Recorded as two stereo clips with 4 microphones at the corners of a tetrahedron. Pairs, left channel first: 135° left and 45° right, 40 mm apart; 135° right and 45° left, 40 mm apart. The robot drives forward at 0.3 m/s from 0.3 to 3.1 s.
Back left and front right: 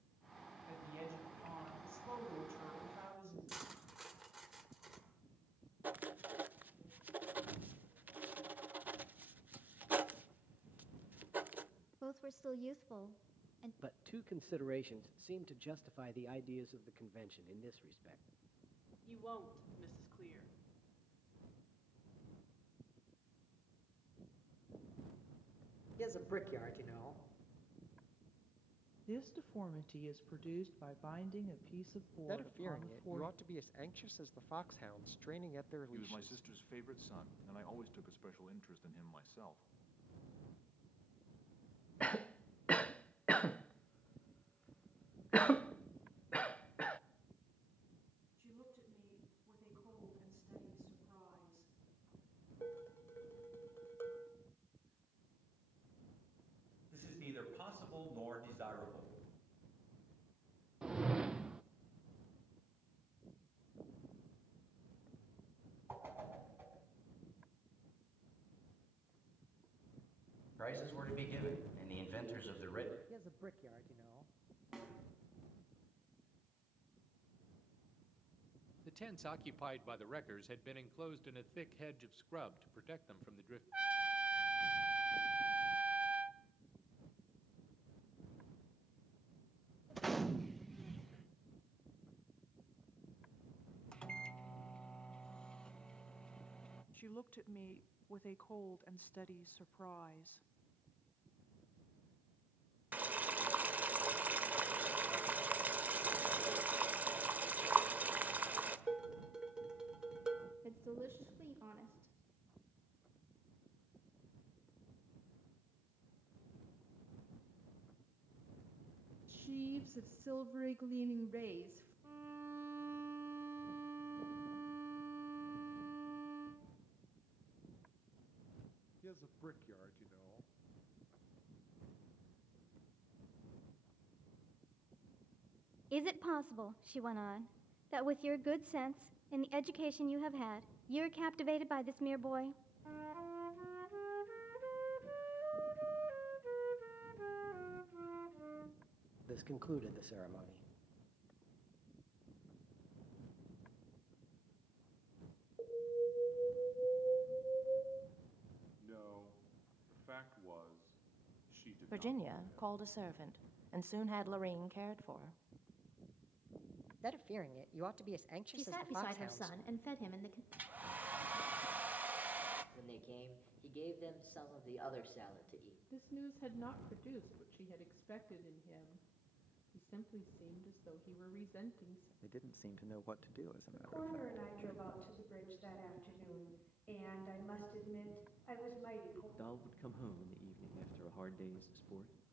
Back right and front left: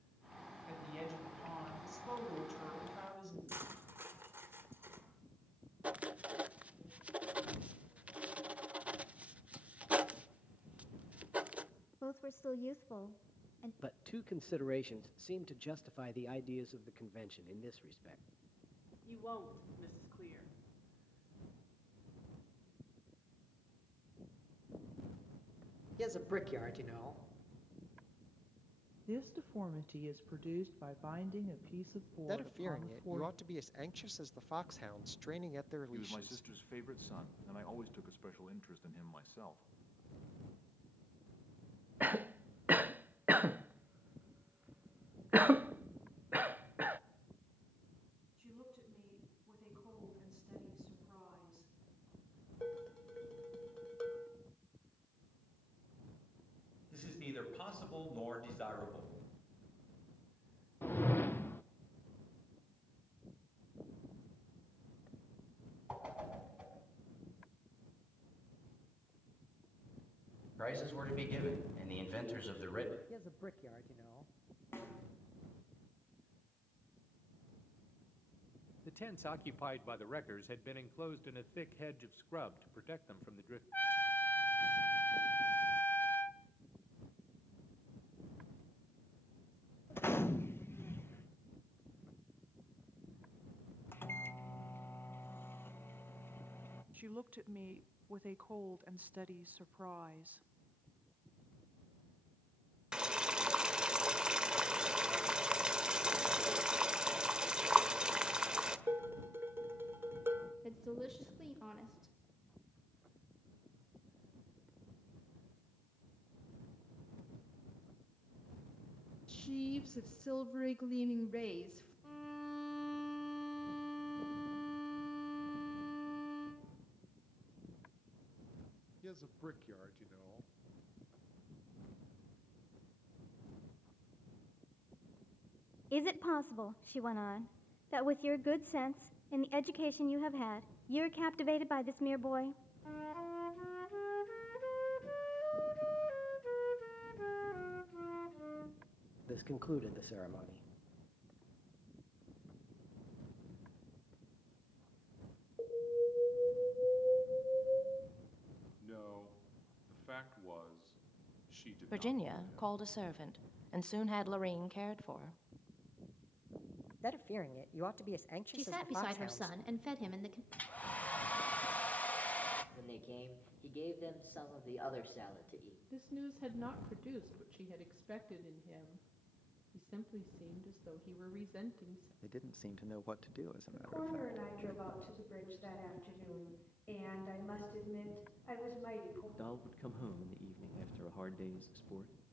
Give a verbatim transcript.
At the edge of the pond, a slow-wheel turtle found his Both were still youthful. And but two considerations seem to justify the ideas of the convention in this respect. You won't, Missus Clear. He has a brickyard, you know. This deformity is produced by binding a piece of board. Instead of fearing it, you ought to be as anxious as the foxhounds straining at their leashes. He was my sister's favorite son, and I always took a special interest in him myself. She looked at me with a cold and steady surprise. This is neither possible nor desirable. Prizes were to be given, and the inventors of the red... He has a brickyard, you know. The tents occupied by the wreckers had been enclosed in a thick hedge of scrub to protect them from the drift. She looked at me with a cold and steady surprise. It's deliciously honest. Sheaves of silvery gleaming rays. He has a brickyard, you know. Is it possible, she went on, that with your good sense and the education you have had, you're captivated by this mere boy? This concluded the ceremony. No, the fact was, she did Virginia not called a servant and soon had Lorraine cared for. Instead of fearing it, you ought to be as anxious she as the foxhounds. She sat beside her son and fed him in the... Con when they came, he gave them some of the other salad to eat. This news had not produced what she had expected in him. He simply seemed as though he were resenting something. They didn't seem to know what to do, as a matter of fact. The coroner and I drove out to the bridge that afternoon, and I must admit, I was mighty poor. Doll would come home in the evening after a hard day's sport,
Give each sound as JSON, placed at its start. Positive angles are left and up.
{"t": 0.7, "sound": "a woman speaking", "azimuth_deg": -40, "distance_m": 10.0}
{"t": 3.5, "sound": "cutlery clinking", "azimuth_deg": 35, "distance_m": 3.0}
{"t": 5.8, "sound": "writing", "azimuth_deg": -5, "distance_m": 0.6}
{"t": 12.0, "sound": "a woman speaking", "azimuth_deg": -125, "distance_m": 0.8}
{"t": 13.8, "sound": "a man speaking", "azimuth_deg": -80, "distance_m": 0.6}
{"t": 19.1, "sound": "a woman speaking", "azimuth_deg": -150, "distance_m": 4.0}
{"t": 26.0, "sound": "a man speaking", "azimuth_deg": 140, "distance_m": 3.5}
{"t": 29.1, "sound": "a woman speaking", "azimuth_deg": 75, "distance_m": 0.9}
{"t": 32.3, "sound": "a man speaking", "azimuth_deg": 135, "distance_m": 0.6}
{"t": 35.9, "sound": "a man speaking", "azimuth_deg": -175, "distance_m": 1.2}
{"t": 42.0, "sound": "a cough", "azimuth_deg": 85, "distance_m": 0.5}
{"t": 48.4, "sound": "a woman speaking", "azimuth_deg": -30, "distance_m": 9.0}
{"t": 52.6, "sound": "dishes clattering", "azimuth_deg": 160, "distance_m": 4.0}
{"t": 56.9, "sound": "a man speaking", "azimuth_deg": -70, "distance_m": 7.5}
{"t": 60.8, "sound": "a whoosh", "azimuth_deg": -110, "distance_m": 0.8}
{"t": 65.9, "sound": "a whoosh", "azimuth_deg": -15, "distance_m": 6.0}
{"t": 70.6, "sound": "a man speaking", "azimuth_deg": 180, "distance_m": 9.0}
{"t": 73.1, "sound": "a man speaking", "azimuth_deg": -90, "distance_m": 1.0}
{"t": 74.7, "sound": "a snare drum", "azimuth_deg": -120, "distance_m": 6.5}
{"t": 78.8, "sound": "a man speaking", "azimuth_deg": -145, "distance_m": 1.0}
{"t": 83.7, "sound": "a trumpet", "azimuth_deg": -100, "distance_m": 1.2}
{"t": 89.9, "sound": "a gunshot", "azimuth_deg": -135, "distance_m": 0.8}
{"t": 93.9, "sound": "a microwave", "azimuth_deg": -155, "distance_m": 0.9}
{"t": 96.9, "sound": "a woman speaking", "azimuth_deg": 90, "distance_m": 0.8}
{"t": 102.9, "sound": "boiling", "azimuth_deg": -15, "distance_m": 1.4}
{"t": 108.9, "sound": "dishes clattering", "azimuth_deg": 25, "distance_m": 3.5}
{"t": 110.6, "sound": "a woman speaking", "azimuth_deg": -35, "distance_m": 2.0}
{"t": 119.3, "sound": "a woman speaking", "azimuth_deg": -65, "distance_m": 1.6}
{"t": 122.0, "sound": "a violin", "azimuth_deg": -40, "distance_m": 1.6}
{"t": 129.0, "sound": "a man speaking", "azimuth_deg": 155, "distance_m": 1.2}
{"t": 135.9, "sound": "a woman speaking", "azimuth_deg": -100, "distance_m": 0.7}
{"t": 142.8, "sound": "a flute", "azimuth_deg": -65, "distance_m": 0.8}
{"t": 149.3, "sound": "a man speaking", "azimuth_deg": -95, "distance_m": 1.1}
{"t": 155.6, "sound": "an alarm", "azimuth_deg": 180, "distance_m": 5.0}
{"t": 158.8, "sound": "a man speaking", "azimuth_deg": -50, "distance_m": 2.5}
{"t": 161.9, "sound": "a woman speaking", "azimuth_deg": -65, "distance_m": 0.8}
{"t": 167.0, "sound": "a man speaking", "azimuth_deg": -105, "distance_m": 0.8}
{"t": 168.5, "sound": "a woman speaking", "azimuth_deg": 115, "distance_m": 2.5}
{"t": 170.5, "sound": "a hair dryer", "azimuth_deg": -85, "distance_m": 1.2}
{"t": 172.7, "sound": "a man speaking", "azimuth_deg": -175, "distance_m": 4.5}
{"t": 175.9, "sound": "a woman speaking", "azimuth_deg": 110, "distance_m": 1.8}
{"t": 182.2, "sound": "a man speaking", "azimuth_deg": 165, "distance_m": 0.5}
{"t": 183.7, "sound": "a woman speaking", "azimuth_deg": -175, "distance_m": 6.5}
{"t": 189.4, "sound": "a man speaking", "azimuth_deg": 180, "distance_m": 1.1}